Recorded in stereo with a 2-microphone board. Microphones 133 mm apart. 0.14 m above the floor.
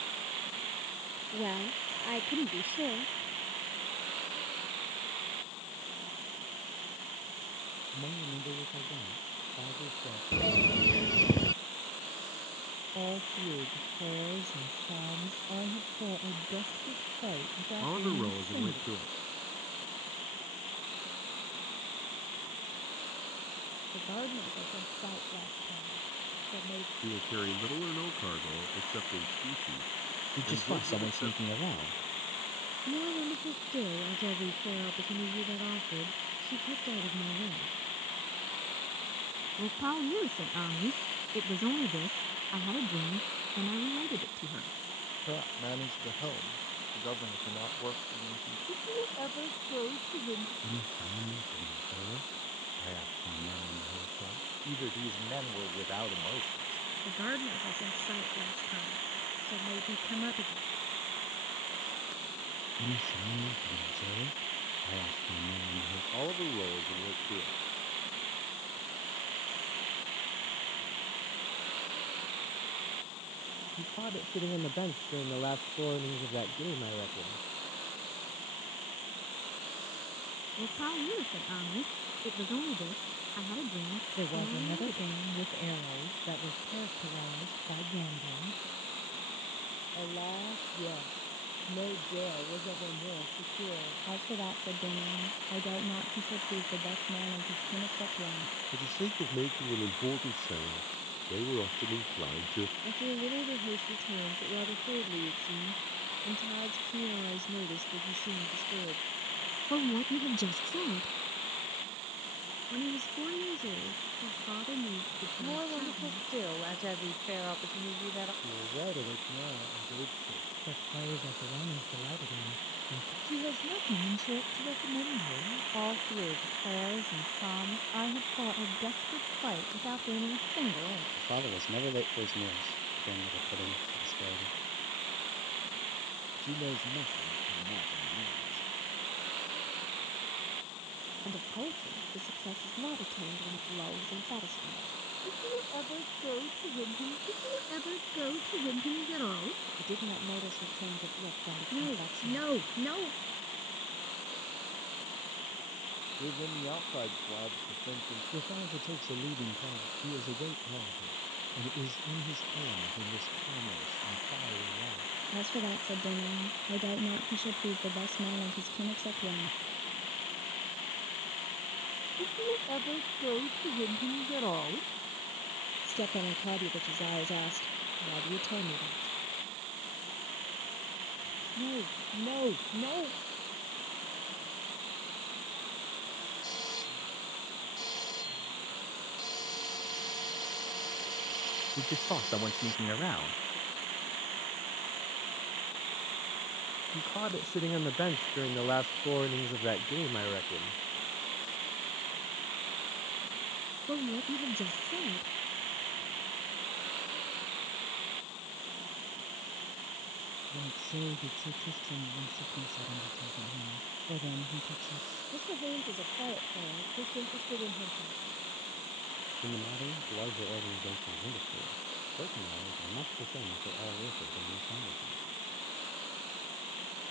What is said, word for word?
Well, I couldn't be sure. 구멍이 있는 걸로 설정해. Body flat. All through the pores and palms, I have fought a desperate fight without Oliver rose and went to it. The gardeners are just sight last time. That made he will carry little or no cargo except in species. He just fought someone sneaking around. More wonderful still, as every fair opportunity that offered, she kept out of my way. Well, Paul knew, said Henri. It was only this. I had a dream, and I related it to her. Pratt managed the helm. The governor cannot work for the Nation. Did you ever close to him? Any sign from the hole? Perhaps some men on the hillside? Either these men were without emotions. The gardeners was in sight last time, so maybe come up again. Any sign from the jail? Perhaps some men on the hillside? Oliver rose and went to it. He caught it sitting on the bench during the last four innings of that game, I reckon. Well, Paul knew, said Henri. It was only this. I had a dream. There was another game with arrows that was characterized by gambling. Alas, yes. No jail was ever more secure. As for that, said Bernard, I doubt not he shall prove the best man of his kin at Fetlock. For the sake of making an important sale, they were often inclined to... After a little the host returned, but rather hurriedly it seemed, and Tad's keen eyes noticed that he seemed disturbed. For what you have just said. When he was four years old, his father moved to the town More of wonderful still, at every fair opportunity that... You were right to wake Nora as age safe. Such plays as the Romans delighted in. And she has nothing, in short, to recommend her. All through the clairs and psalms, I had fought a desperate fight without gaining a single inch. Her father was never late for his meals, the grandmother put in with asperity. She knows nothing of Martin Leeds. And of poetry, the success is not attained when it lulls and satisfies. Did you ever go to Wimpins? Did you ever go to Wimpins at all? He did not notice her change of look and of no, complexion. No, no, Give him the outside slabs to fencing. Your father takes a leading part. He is a great orator, and it is in his element in this commerce and fiery life. As for that, said Bernard, I doubt not he shall prove the best man of his kin except one. Did you ever go to Wimpins at all? Stepan Arkadyevich's eyes asked, Why do you tell me that? No, no, no! He just saw someone sneaking around. He caught it sitting on the bench during the last four innings of that game, I reckon. From what you have just said. Right so did Sir Tristram when sickness had undertaken him, for then he took such... Mister Haynes is a quiet fellow, disinterested in hunting. In the modern, larger organization of industry, working hours are much the same for all workers in the establishment.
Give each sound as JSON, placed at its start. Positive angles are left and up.
{"t": 1.3, "sound": "a woman speaking", "side_deg": -15}
{"t": 7.9, "sound": "a man speaking", "side_deg": 50}
{"t": 10.3, "sound": "a bird", "side_deg": 25}
{"t": 12.9, "sound": "a woman speaking", "side_deg": -55}
{"t": 17.8, "sound": "a man speaking", "side_deg": -10}
{"t": 23.9, "sound": "a woman speaking", "side_deg": 45}
{"t": 27.0, "sound": "a man speaking", "side_deg": 15}
{"t": 30.4, "sound": "a man speaking", "side_deg": 70}
{"t": 32.9, "sound": "a woman speaking", "side_deg": -35}
{"t": 39.6, "sound": "a woman speaking", "side_deg": -20}
{"t": 45.3, "sound": "a man speaking", "side_deg": 35}
{"t": 48.7, "sound": "a woman speaking", "side_deg": 30}
{"t": 50.6, "sound": "a man speaking", "side_deg": 15}
{"t": 54.6, "sound": "a man speaking", "side_deg": -10}
{"t": 57.0, "sound": "a woman speaking", "side_deg": -15}
{"t": 62.8, "sound": "a man speaking", "side_deg": 65}
{"t": 66.1, "sound": "a man speaking", "side_deg": 30}
{"t": 73.8, "sound": "a man speaking", "side_deg": 45}
{"t": 80.6, "sound": "a woman speaking", "side_deg": 15}
{"t": 84.2, "sound": "a woman speaking", "side_deg": 75}
{"t": 89.9, "sound": "a woman speaking", "side_deg": 60}
{"t": 94.1, "sound": "a woman speaking", "side_deg": 15}
{"t": 98.7, "sound": "a man speaking", "side_deg": 20}
{"t": 102.8, "sound": "a woman speaking", "side_deg": -55}
{"t": 109.7, "sound": "a woman speaking", "side_deg": 30}
{"t": 112.7, "sound": "a woman speaking", "side_deg": -25}
{"t": 115.4, "sound": "a woman speaking", "side_deg": -5}
{"t": 118.4, "sound": "a man speaking", "side_deg": -55}
{"t": 120.7, "sound": "a man speaking", "side_deg": 15}
{"t": 123.2, "sound": "a woman speaking", "side_deg": -30}
{"t": 125.7, "sound": "a woman speaking", "side_deg": -20}
{"t": 131.2, "sound": "a man speaking", "side_deg": -80}
{"t": 136.4, "sound": "a man speaking", "side_deg": -65}
{"t": 141.2, "sound": "a woman speaking", "side_deg": -20}
{"t": 145.2, "sound": "a woman speaking", "side_deg": 35}
{"t": 147.3, "sound": "a woman speaking", "side_deg": 5}
{"t": 149.8, "sound": "a woman speaking", "side_deg": -80}
{"t": 151.7, "sound": "a woman speaking", "side_deg": -5}
{"t": 156.2, "sound": "a man speaking", "side_deg": 45}
{"t": 158.3, "sound": "a man speaking", "side_deg": -70}
{"t": 165.3, "sound": "a woman speaking", "side_deg": -50}
{"t": 172.2, "sound": "a woman speaking", "side_deg": 30}
{"t": 175.9, "sound": "a woman speaking", "side_deg": 55}
{"t": 181.6, "sound": "a woman speaking", "side_deg": -70}
{"t": 186.4, "sound": "a doorbell", "side_deg": 30}
{"t": 191.8, "sound": "a man speaking", "side_deg": 20}
{"t": 196.9, "sound": "a man speaking", "side_deg": 25}
{"t": 203.9, "sound": "a woman speaking", "side_deg": -20}
{"t": 210.5, "sound": "a woman speaking", "side_deg": -70}
{"t": 215.3, "sound": "a woman speaking", "side_deg": -15}
{"t": 219.4, "sound": "a man speaking", "side_deg": 40}